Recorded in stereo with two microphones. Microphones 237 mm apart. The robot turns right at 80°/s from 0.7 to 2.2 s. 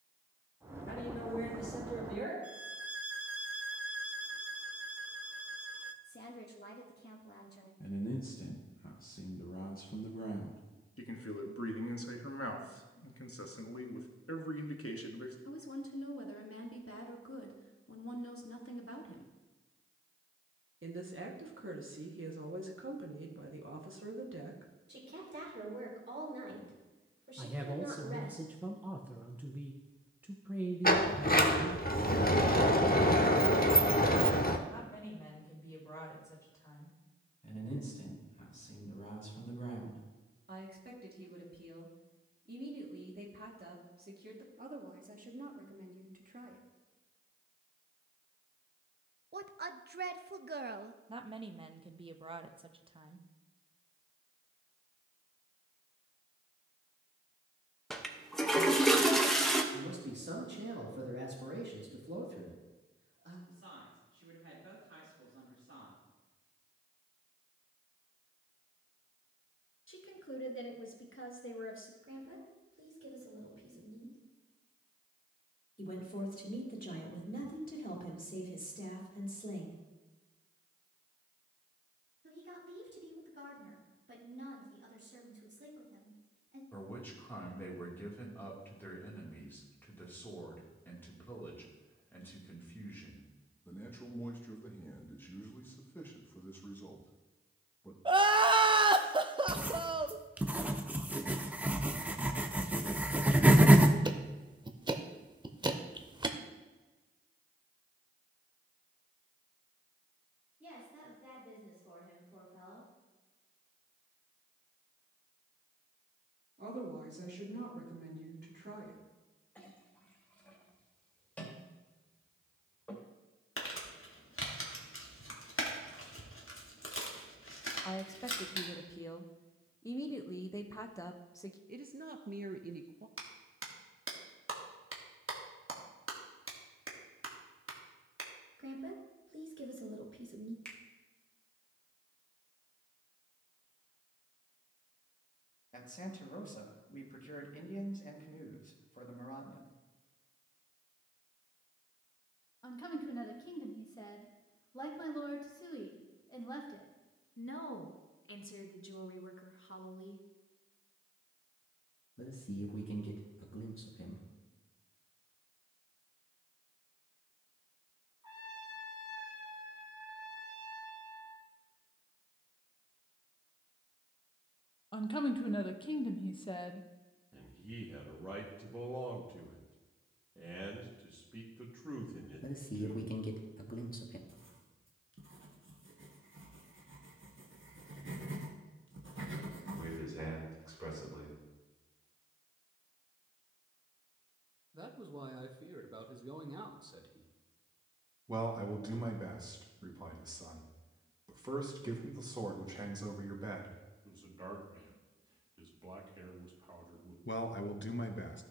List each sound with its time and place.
0.9 s a man speaking: 115° left, 3.5 m; by 2.3 s 135° right, 3.5 m
2.4 s a violin: 5° right (ahead or behind), 0.6 m
6.0 s a woman speaking: 45° left (ahead or behind), 1.0 m
7.8 s a man speaking: 40° left (ahead or behind), 0.9 m
11.0 s a man speaking: 80° left, 1.1 m
15.4 s a woman speaking: 70° left (ahead or behind), 1.4 m
20.8 s a woman speaking: 60° right (ahead or behind), 1.4 m
24.9 s a woman speaking: 50° right (ahead or behind), 3 m
27.4 s a man speaking: 10° right (ahead or behind), 0.8 m
30.8 s a sliding door: 40° left (ahead or behind), 0.8 m
34.7 s a woman speaking: 15° left (ahead or behind), 3.5 m
37.4 s a man speaking: 35° left (ahead or behind), 3.5 m
40.5 s a woman speaking: 45° right (ahead or behind), 1.9 m
44.6 s a woman speaking: 35° right (ahead or behind), 1.2 m
49.3 s a woman speaking: 45° right (ahead or behind), 0.5 m
51.1 s a woman speaking: 25° right (ahead or behind), 0.7 m
57.9 s a toilet flushing: centre (ahead or behind), 0.8 m
59.7 s a man speaking: 50° right (ahead or behind), 2 m
63.5 s a woman speaking: 75° right (ahead or behind), 3 m
69.9 s a woman speaking: 60° left (ahead or behind), 1.3 m
72.0 s a woman speaking: 75° right (ahead or behind), 3 m
75.8 s a woman speaking: 40° left (ahead or behind), 2.5 m
82.2 s a woman speaking: 50° right (ahead or behind), 3 m
86.7 s a man speaking: 10° left (ahead or behind), 2.5 m
93.7 s a man speaking: 10° left (ahead or behind), 1.3 m
98.0 s crying: 20° right (ahead or behind), 0.5 m
99.5 s writing: 5° right (ahead or behind), 0.6 m
104.0 s ticking: 20° right (ahead or behind), 0.6 m
110.6 s a woman speaking: 5° right (ahead or behind), 3.5 m
116.6 s a woman speaking: 45° right (ahead or behind), 3 m
119.5 s a clink: 5° left (ahead or behind), 2.5 m
123.6 s crumpling: 65° left (ahead or behind), 1.5 m
127.8 s a woman speaking: 15° left (ahead or behind), 0.7 m
131.7 s a woman speaking: 40° right (ahead or behind), 0.5 m
133.2 s a clap: 70° right (ahead or behind), 1.2 m
138.6 s a woman speaking: 55° right (ahead or behind), 1.4 m
140.7 s a finger snap: 5° left (ahead or behind), 1.3 m
145.7 s a man speaking: 35° left (ahead or behind), 1.6 m
152.6 s a woman speaking: 15° left (ahead or behind), 1.4 m
157.4 s a woman speaking: 60° left (ahead or behind), 1.0 m
162.2 s a man speaking: 65° left (ahead or behind), 1.5 m
168.2 s a trumpet: 20° right (ahead or behind), 4 m
174.9 s a woman speaking: 20° left (ahead or behind), 0.7 m
177.3 s a man speaking: 10° right (ahead or behind), 1.4 m
182.4 s a man speaking: 40° left (ahead or behind), 1.2 m
184.3 s writing: 60° right (ahead or behind), 1.3 m
189.7 s a man speaking: 15° right (ahead or behind), 3 m
194.7 s a man speaking: 20° right (ahead or behind), 1.0 m
198.3 s a man speaking: 20° right (ahead or behind), 1.4 m
204.1 s a man speaking: 20° right (ahead or behind), 1.9 m
207.2 s a man speaking: 55° left (ahead or behind), 0.7 m